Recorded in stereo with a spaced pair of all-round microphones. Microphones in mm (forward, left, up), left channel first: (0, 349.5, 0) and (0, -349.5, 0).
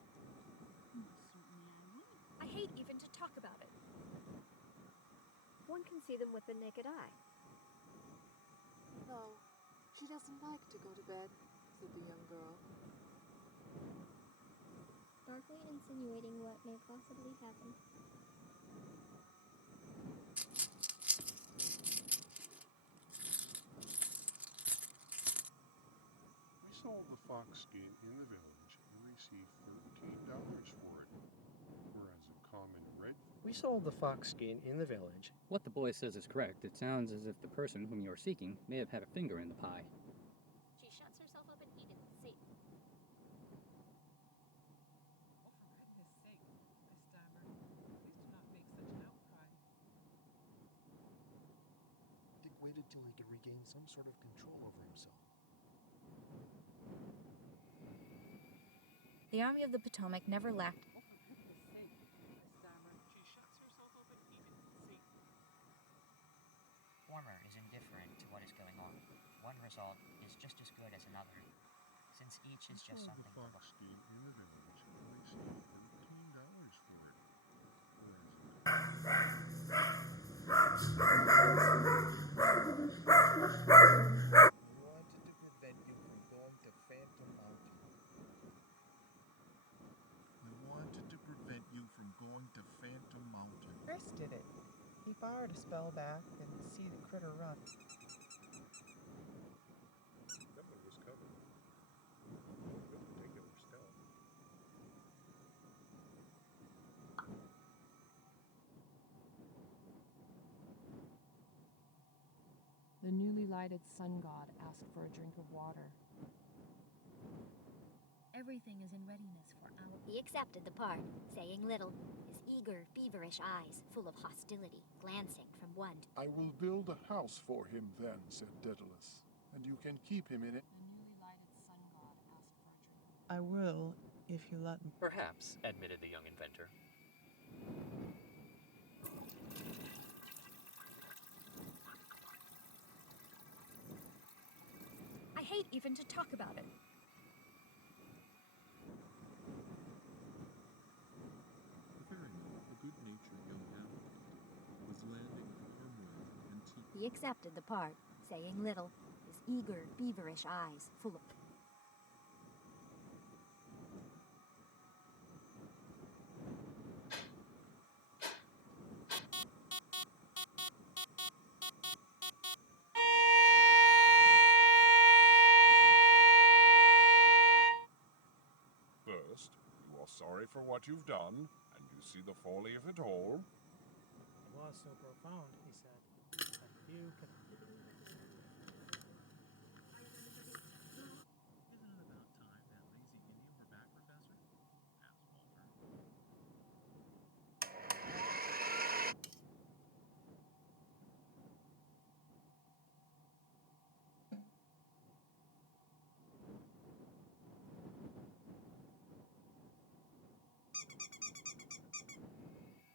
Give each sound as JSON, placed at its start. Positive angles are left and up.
{"t": 0.9, "sound": "a woman speaking", "side_deg": 20}
{"t": 2.4, "sound": "a woman speaking", "side_deg": 60}
{"t": 5.7, "sound": "a woman speaking", "side_deg": 75}
{"t": 9.1, "sound": "a woman speaking", "side_deg": -5}
{"t": 15.3, "sound": "a woman speaking", "side_deg": 10}
{"t": 20.4, "sound": "a dropped coin", "side_deg": 0}
{"t": 26.6, "sound": "a man speaking", "side_deg": -45}
{"t": 33.4, "sound": "a man speaking", "side_deg": 60}
{"t": 35.5, "sound": "a man speaking", "side_deg": -10}
{"t": 40.8, "sound": "a woman speaking", "side_deg": -60}
{"t": 45.4, "sound": "a woman speaking", "side_deg": 80}
{"t": 52.4, "sound": "a man speaking", "side_deg": 40}
{"t": 59.3, "sound": "a woman speaking", "side_deg": -60}
{"t": 60.9, "sound": "a woman speaking", "side_deg": 35}
{"t": 63.1, "sound": "a woman speaking", "side_deg": 90}
{"t": 67.1, "sound": "a man speaking", "side_deg": 50}
{"t": 72.7, "sound": "a man speaking", "side_deg": 40}
{"t": 78.7, "sound": "a dog barking", "side_deg": 5}
{"t": 84.6, "sound": "a man speaking", "side_deg": 50}
{"t": 90.4, "sound": "a man speaking", "side_deg": 20}
{"t": 93.9, "sound": "a woman speaking", "side_deg": 60}
{"t": 97.7, "sound": "a squeak", "side_deg": -40}
{"t": 100.6, "sound": "a man speaking", "side_deg": 75}
{"t": 107.2, "sound": "a clap", "side_deg": 20}
{"t": 113.0, "sound": "a woman speaking", "side_deg": 35}
{"t": 118.3, "sound": "a woman speaking", "side_deg": -15}
{"t": 120.1, "sound": "a woman speaking", "side_deg": 75}
{"t": 126.2, "sound": "a man speaking", "side_deg": -55}
{"t": 130.7, "sound": "a woman speaking", "side_deg": 35}
{"t": 133.3, "sound": "a woman speaking", "side_deg": -45}
{"t": 135.0, "sound": "a man speaking", "side_deg": 65}
{"t": 139.0, "sound": "a toilet flushing", "side_deg": 70}
{"t": 145.4, "sound": "a woman speaking", "side_deg": 50}
{"t": 152.0, "sound": "a man speaking", "side_deg": -20}
{"t": 156.9, "sound": "a woman speaking", "side_deg": 5}
{"t": 161.3, "sound": "a whoosh", "side_deg": 80}
{"t": 167.1, "sound": "a whoosh", "side_deg": 75}
{"t": 169.1, "sound": "an alarm", "side_deg": 55}
{"t": 172.9, "sound": "a violin", "side_deg": -35}
{"t": 179.1, "sound": "a man speaking", "side_deg": -45}
{"t": 184.4, "sound": "a man speaking", "side_deg": -65}
{"t": 186.3, "sound": "dishes clattering", "side_deg": 15}
{"t": 191.7, "sound": "a man speaking", "side_deg": 40}
{"t": 197.6, "sound": "a blender", "side_deg": -15}
{"t": 199.2, "sound": "cutlery clinking", "side_deg": -40}
{"t": 204.3, "sound": "a snare drum", "side_deg": 40}
{"t": 210.7, "sound": "a squeak", "side_deg": 20}